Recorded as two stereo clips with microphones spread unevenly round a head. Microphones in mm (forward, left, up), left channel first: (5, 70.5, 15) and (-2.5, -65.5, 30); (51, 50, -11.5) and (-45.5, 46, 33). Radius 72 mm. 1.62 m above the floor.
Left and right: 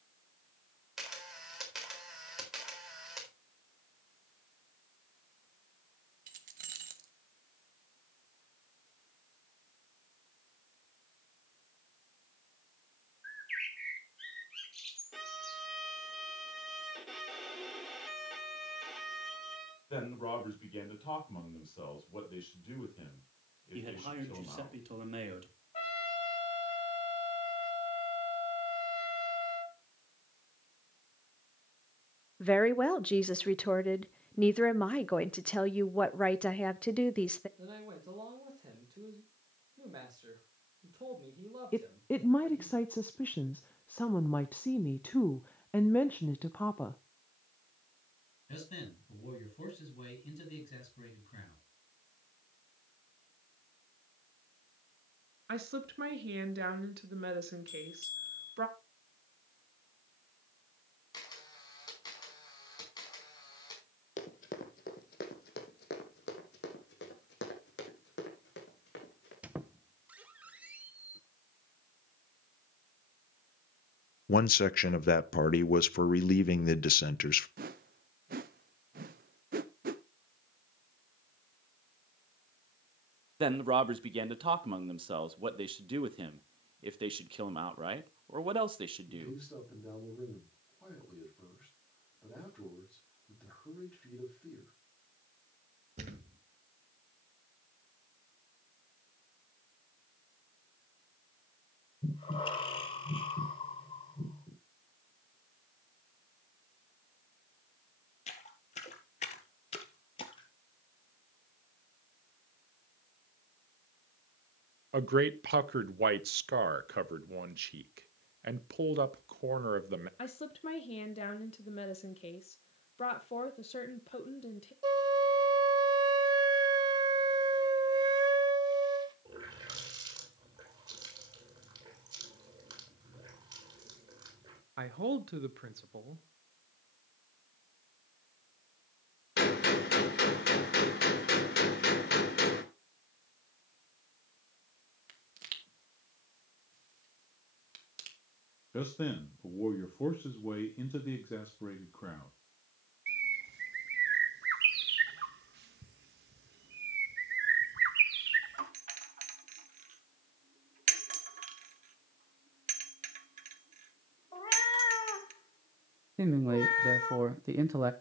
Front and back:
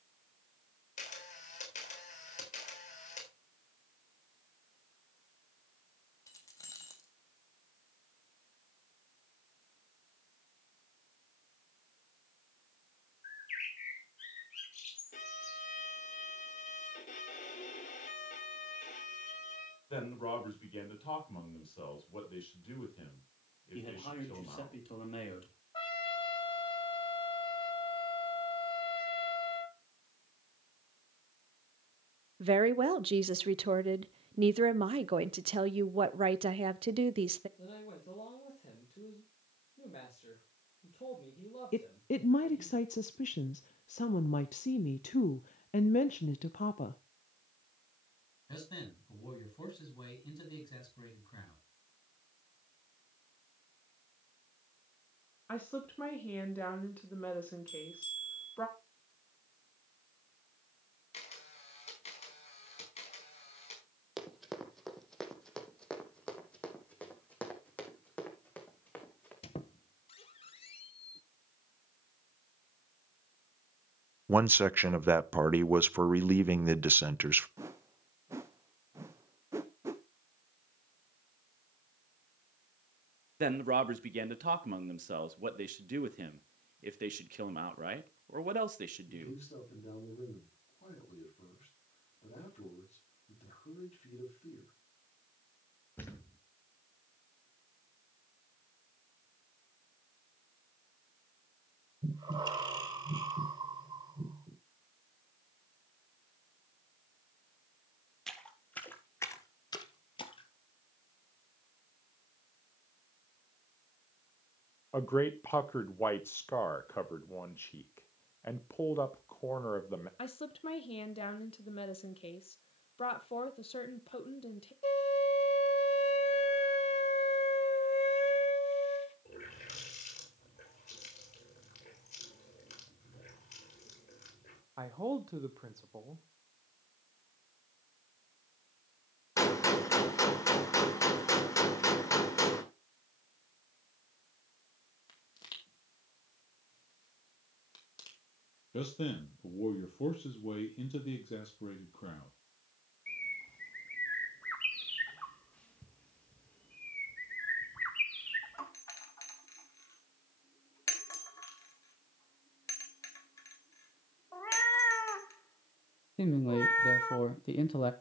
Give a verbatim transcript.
Then the robbers began to talk among themselves what they should do with him, if he had they should hired kill him Giuseppe out. Tolomeo. Very well, Jesus retorted. Neither am I going to tell you what right I have to do these things. Then I went along with him to his new master, who told me he loved it, him. It might excite suspicions. Someone might see me, too, and mention it to Papa. Just then, a warrior forced his way into the exasperated crowd. I slipped my hand down into the medicine case, brought One section of that party was for relieving the dissenters. Then the robbers began to talk among themselves what they should do with him, if they should kill him outright, or what else they should do. He paced up and down the room, quietly at first, but afterwards with the hurried feet of fear. A great puckered white scar covered one cheek, and pulled up a corner of the mouth. I slipped my hand down into the medicine case, brought forth a certain potent and t- I hold to the principle Just then, a warrior forced his way into the exasperated crowd. Seemingly, therefore, the intellect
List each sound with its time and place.
1.0 s a camera shutter: 10° right, 3.5 m
6.3 s keys jangling: 80° right, 1.6 m
13.2 s a bird: straight ahead, 2 m
15.1 s a violin: 10° right, 1.8 m
19.9 s a man speaking: 30° left, 7 m
23.7 s a man speaking: 50° right, 3 m
25.7 s a trumpet: 40° left, 5 m
32.4 s a woman speaking: 170° left, 0.7 m
37.6 s a man speaking: 30° right, 3 m
41.7 s a woman speaking: 5° left, 0.5 m
48.5 s a man speaking: 45° left, 10 m
55.5 s a woman speaking: 80° right, 2.5 m
57.7 s a bell: 50° left, 8.5 m
61.1 s a camera shutter: 20° left, 5 m
64.2 s running footsteps: 120° left, 2.5 m; by 69.3 s 80° left, 5.5 m
69.4 s a squeak: 35° right, 0.7 m
74.3 s a man speaking: 115° left, 0.6 m
77.6 s a whoosh: 115° right, 0.7 m
83.4 s a man speaking: 150° right, 1.0 m
89.1 s a man speaking: straight ahead, 8 m
96.0 s a thud: 95° right, 2.0 m
102.0 s breathing: 145° left, 6 m
108.3 s footsteps: 115° left, 2 m; by 110.5 s 40° left, 2 m
114.9 s a man speaking: 75° right, 0.8 m
120.2 s a woman speaking: 40° left, 1.0 m
124.8 s a flute: 30° right, 0.7 m
129.2 s a running tap: 35° right, 4 m
134.8 s a man speaking: 105° right, 1.1 m
139.4 s a gunshot: 75° left, 2 m
145.1 s a pop: 60° right, 2.5 m
148.7 s a man speaking: 10° left, 1.4 m
153.1 s a bird: 80° right, 0.9 m
158.6 s a doorbell: 60° right, 1.5 m
164.3 s a cat meowing: 105° left, 1.1 m
166.2 s a man speaking: 55° right, 0.6 m